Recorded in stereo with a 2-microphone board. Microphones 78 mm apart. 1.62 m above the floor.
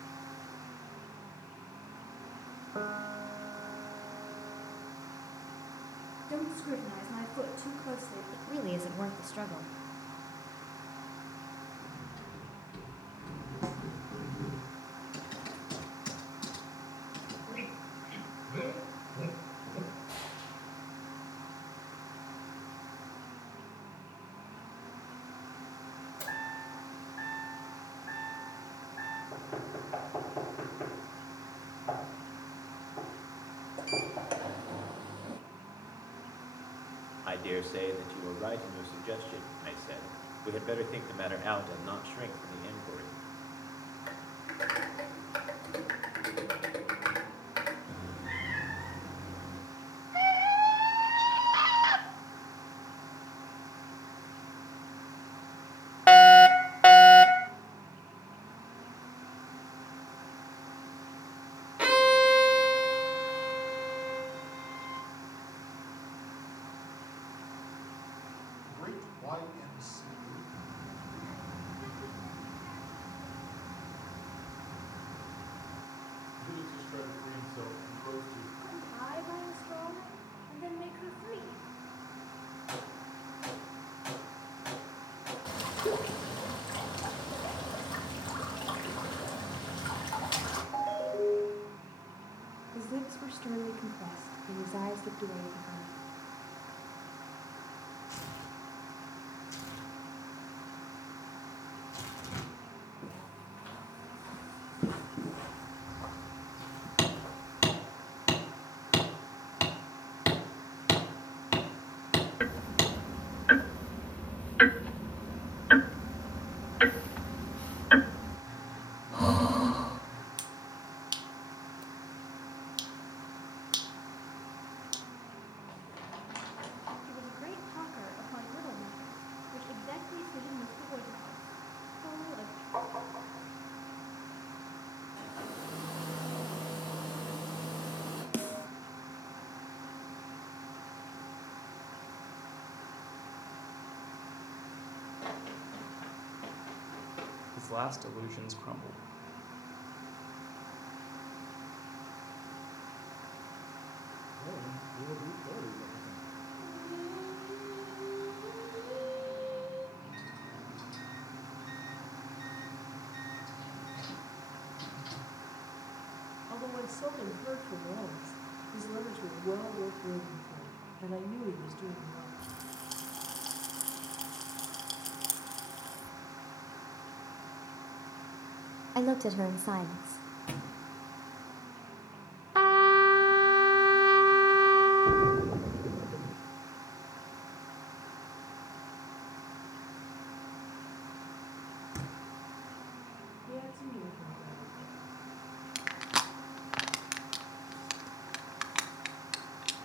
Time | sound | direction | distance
2.8 | a piano | 65° right (ahead or behind) | 0.7 m
6.3 | a woman speaking | 25° left (ahead or behind) | 3 m
8.3 | a woman speaking | centre (ahead or behind) | 1.4 m
11.8 | cutlery clinking | 70° left (ahead or behind) | 7 m
13.6 | a snare drum | 40° right (ahead or behind) | 0.5 m
15.1 | typing on a keyboard | 75° left (ahead or behind) | 6.5 m
17.5 | a squeak | 15° left (ahead or behind) | 4.5 m
20.1 | a gunshot | 60° left (ahead or behind) | 5 m
26.2 | a chime | 35° left (ahead or behind) | 4.5 m
29.3 | knocking | 40° left (ahead or behind) | 4.5 m
33.8 | a sliding door | 85° right | 1.1 m
37.3 | a man speaking | 25° right (ahead or behind) | 1.8 m
44.1 | typing on a keyboard | 65° left (ahead or behind) | 2 m
47.9 | a cat meowing | 5° left (ahead or behind) | 2 m
50.1 | a scream | 55° right (ahead or behind) | 1.2 m
56.1 | a fire alarm | 15° left (ahead or behind) | 0.6 m
61.8 | a violin | 15° right (ahead or behind) | 1.6 m
68.7 | a man speaking | 55° left (ahead or behind) | 3.5 m
70.5 | a child speaking | 10° right (ahead or behind) | 0.5 m
76.4 | a man speaking | 55° left (ahead or behind) | 4.5 m
78.6 | a woman speaking | 20° left (ahead or behind) | 2.5 m
82.7 | a gunshot | 10° right (ahead or behind) | 3 m
85.5 | a bird | 75° left (ahead or behind) | 2 m
90.7 | a ringtone | 50° left (ahead or behind) | 2 m
92.8 | a woman speaking | 15° right (ahead or behind) | 1.6 m
98.1 | tearing paper | 40° left (ahead or behind) | 1.6 m
103.0 | footsteps | 15° left (ahead or behind) | 4.5 m
107.0 | hammering | 35° left (ahead or behind) | 2.0 m
112.4 | ticking | 15° left (ahead or behind) | 0.5 m
118.5 | breathing | 5° left (ahead or behind) | 1.0 m
120.4 | a finger snap | 65° right (ahead or behind) | 0.5 m
125.7 | a rattle | 60° left (ahead or behind) | 3 m
127.0 | a woman speaking | 20° left (ahead or behind) | 1.0 m
132.7 | tapping | 20° right (ahead or behind) | 2 m
135.2 | a hair dryer | 70° left (ahead or behind) | 4 m
138.3 | a snare drum | 25° left (ahead or behind) | 0.8 m
145.2 | running footsteps | 75° left (ahead or behind) | 6.5 m
147.6 | a man speaking | 50° right (ahead or behind) | 1.1 m
154.4 | a man speaking | 25° left (ahead or behind) | 1.1 m
156.6 | singing | 35° left (ahead or behind) | 4.5 m
160.0 | a microwave | 70° left (ahead or behind) | 3 m
166.5 | a woman speaking | 5° left (ahead or behind) | 1.9 m
172.4 | a pop | 5° left (ahead or behind) | 1.1 m
178.9 | a woman speaking | 50° right (ahead or behind) | 0.5 m
180.5 | a thud | 20° left (ahead or behind) | 0.9 m
182.6 | a trumpet | 60° right (ahead or behind) | 0.6 m
185.1 | a splash | 40° right (ahead or behind) | 0.6 m
191.9 | a thud | 40° right (ahead or behind) | 1.8 m
193.5 | a woman speaking | 75° left (ahead or behind) | 4 m
195.8 | crushing | 10° right (ahead or behind) | 0.8 m